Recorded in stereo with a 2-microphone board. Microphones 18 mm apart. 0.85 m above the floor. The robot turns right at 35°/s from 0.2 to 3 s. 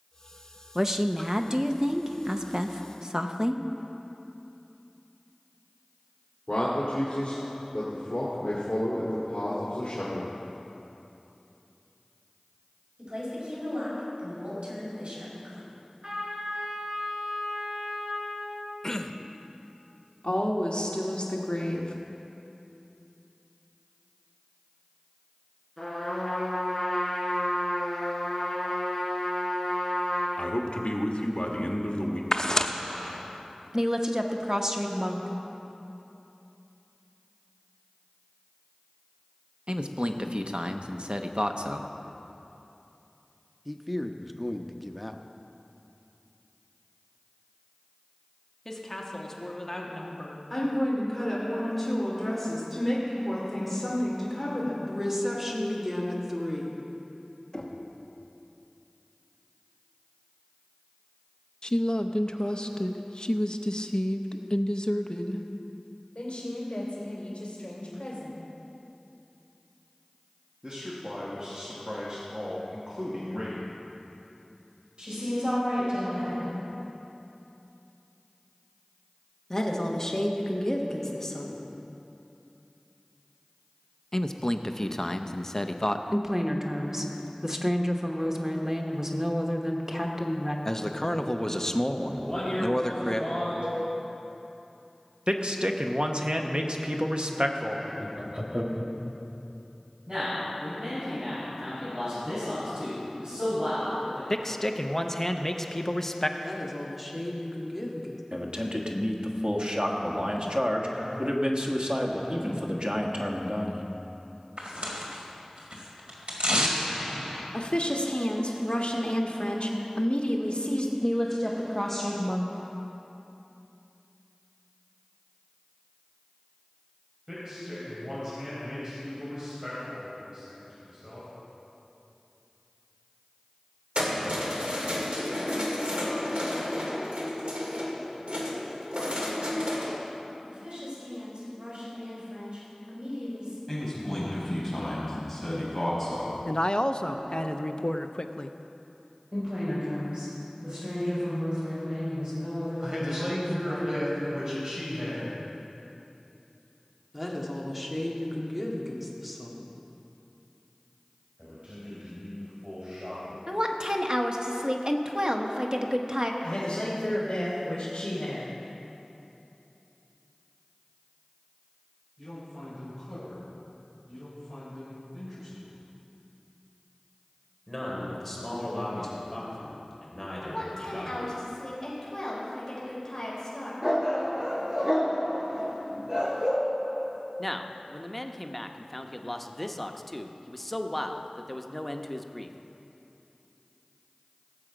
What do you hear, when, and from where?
0.8 s a woman speaking: 150° right, 0.7 m; by 3.6 s 70° right, 0.7 m
6.5 s a man speaking: 65° left (ahead or behind), 2.5 m
13.0 s a woman speaking: 80° right, 4.5 m
16.0 s a trumpet: 40° right (ahead or behind), 3 m
18.8 s throat clearing: 20° left (ahead or behind), 0.6 m
20.2 s a woman speaking: 60° left (ahead or behind), 1.5 m
25.8 s a trumpet: 10° left (ahead or behind), 3.5 m
30.4 s a man speaking: 70° left (ahead or behind), 1.3 m
32.3 s tearing paper: 30° left (ahead or behind), 0.6 m
33.7 s a woman speaking: 30° right (ahead or behind), 0.9 m
39.7 s a man speaking: 55° right (ahead or behind), 0.7 m
43.6 s a man speaking: centre (ahead or behind), 0.6 m
48.6 s a woman speaking: 20° left (ahead or behind), 1.2 m
50.5 s a woman speaking: centre (ahead or behind), 2 m
54.9 s a woman speaking: 20° right (ahead or behind), 1.6 m
57.5 s knocking: 35° left (ahead or behind), 1.2 m
61.6 s a woman speaking: 45° left (ahead or behind), 0.6 m
66.2 s a woman speaking: 70° left (ahead or behind), 2.5 m
70.6 s a man speaking: 45° right (ahead or behind), 1.6 m
75.0 s a woman speaking: 60° right (ahead or behind), 4.5 m
79.5 s a woman speaking: 25° left (ahead or behind), 1.4 m
84.1 s a man speaking: 25° left (ahead or behind), 0.5 m
86.1 s a woman speaking: 20° right (ahead or behind), 1.1 m
90.7 s a man speaking: 25° left (ahead or behind), 0.7 m
92.2 s a man speaking: 10° left (ahead or behind), 3 m
93.6 s a cowbell: 80° right, 2.5 m
95.3 s a man speaking: 50° right (ahead or behind), 0.9 m
98.0 s laughter: 40° right (ahead or behind), 1.5 m
100.1 s a man speaking: 55° right (ahead or behind), 4.5 m
104.3 s a man speaking: 20° left (ahead or behind), 0.7 m
106.4 s a woman speaking: 5° right (ahead or behind), 1.4 m
108.3 s a man speaking: 50° right (ahead or behind), 1.3 m
114.6 s tearing paper: 85° right, 2 m
117.5 s a woman speaking: 70° left (ahead or behind), 1.4 m
121.0 s a woman speaking: 15° left (ahead or behind), 0.8 m
127.3 s a man speaking: 35° right (ahead or behind), 3.5 m
133.9 s keys jangling: 80° right, 2 m
140.4 s a woman speaking: 80° right, 4.5 m
143.7 s a man speaking: 5° left (ahead or behind), 5 m
146.5 s a man speaking: 45° left (ahead or behind), 0.5 m
149.3 s a woman speaking: 60° right (ahead or behind), 3.5 m
152.8 s a man speaking: 40° right (ahead or behind), 4 m
157.1 s a woman speaking: 10° right (ahead or behind), 1.7 m
161.4 s a man speaking: 60° right (ahead or behind), 3.5 m
163.5 s a woman speaking: 40° right (ahead or behind), 1.0 m
166.4 s a man speaking: 50° left (ahead or behind), 2.5 m
172.2 s a man speaking: 5° right (ahead or behind), 4.5 m
177.7 s a man speaking: 5° left (ahead or behind), 3 m
180.4 s a woman speaking: 20° left (ahead or behind), 4.5 m
183.8 s a dog barking: 40° right (ahead or behind), 4 m
187.4 s a man speaking: 10° left (ahead or behind), 0.7 m